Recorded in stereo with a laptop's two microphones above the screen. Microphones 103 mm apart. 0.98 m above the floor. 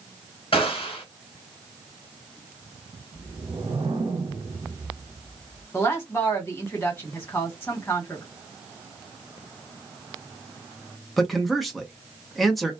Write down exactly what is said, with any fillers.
The last bar of the introduction has caused some controversy. But conversely, ants are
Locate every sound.
0.5 s a gunshot: 60° left (ahead or behind), 1.5 m
3.1 s a whoosh: 45° right (ahead or behind), 0.6 m
5.7 s a woman speaking: 25° left (ahead or behind), 1.6 m
11.2 s a man speaking: centre (ahead or behind), 0.7 m